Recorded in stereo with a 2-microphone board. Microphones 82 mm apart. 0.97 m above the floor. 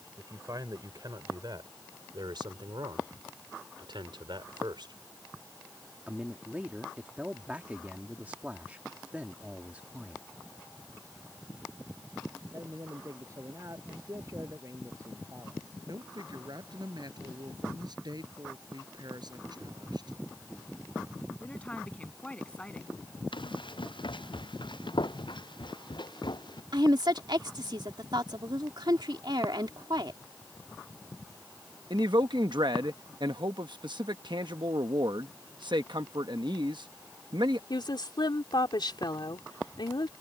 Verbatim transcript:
If you find that you cannot do that, there is something wrong. Attend to that first. A minute later, it fell back again with a splash. Then all was quiet. Then the woman dig the children out and feel sure that rain will soon follow. Don't figure wrapped in a mantle will bring this day full of food parasites almost. Dinner time became quite exciting. I am in such ecstasies at the thoughts of a little country air and quiet. In evoking dread and hope of specific tangible reward, say comfort and ease, many... He was a slim, foppish fellow, and he looked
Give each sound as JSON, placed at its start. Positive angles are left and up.
{"t": 0.2, "sound": "a man speaking", "side_deg": -45}
{"t": 6.1, "sound": "a man speaking", "side_deg": -15}
{"t": 12.5, "sound": "a man speaking", "side_deg": -40}
{"t": 15.9, "sound": "a woman speaking", "side_deg": -60}
{"t": 21.4, "sound": "a woman speaking", "side_deg": 15}
{"t": 23.3, "sound": "running footsteps", "side_deg": 85}
{"t": 26.7, "sound": "a woman speaking", "side_deg": -65}
{"t": 31.9, "sound": "a man speaking", "side_deg": -70}
{"t": 37.7, "sound": "a woman speaking", "side_deg": 65}